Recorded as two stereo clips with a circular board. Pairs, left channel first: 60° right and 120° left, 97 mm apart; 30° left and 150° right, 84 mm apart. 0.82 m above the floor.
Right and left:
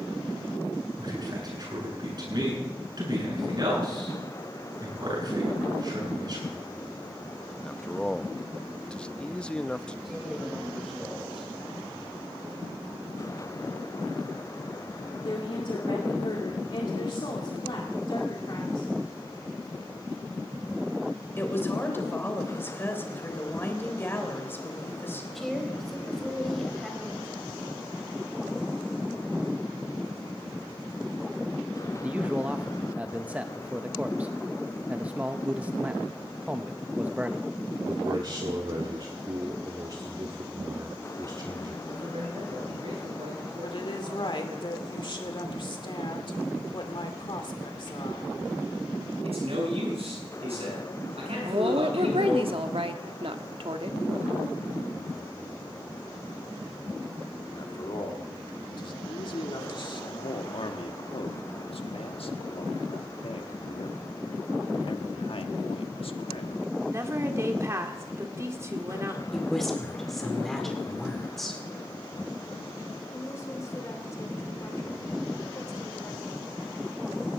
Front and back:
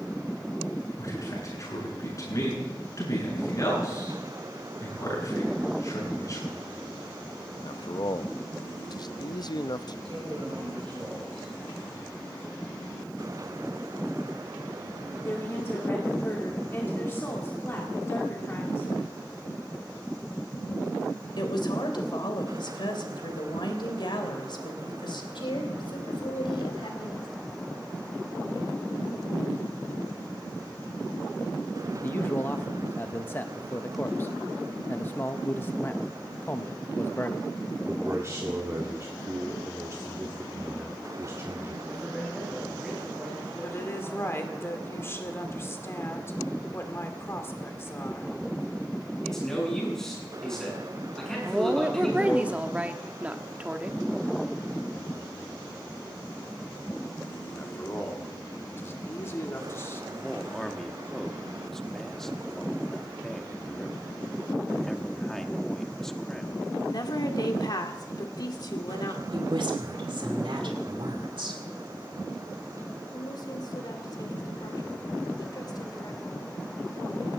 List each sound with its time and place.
1.0 s a man speaking: 75° left, 9.5 m
7.6 s a man speaking: 20° left, 0.5 m
10.1 s a man speaking: 155° right, 6.5 m
15.2 s a woman speaking: 30° right, 2.5 m
21.4 s a woman speaking: 10° left, 3 m
25.4 s a woman speaking: 30° left, 4 m
32.0 s a man speaking: 60° left, 0.6 m
37.9 s a man speaking: 160° left, 1.7 m
41.9 s a man speaking: 115° left, 9 m
43.6 s a woman speaking: 30° right, 2.5 m
49.2 s a man speaking: 115° left, 8.5 m
51.5 s a woman speaking: 140° left, 1.2 m
57.5 s a man speaking: 30° right, 2 m
60.1 s a man speaking: 55° right, 1.4 m
66.9 s a woman speaking: 60° left, 1.9 m
69.3 s a woman speaking: 145° right, 2.5 m
73.1 s a woman speaking: straight ahead, 2.5 m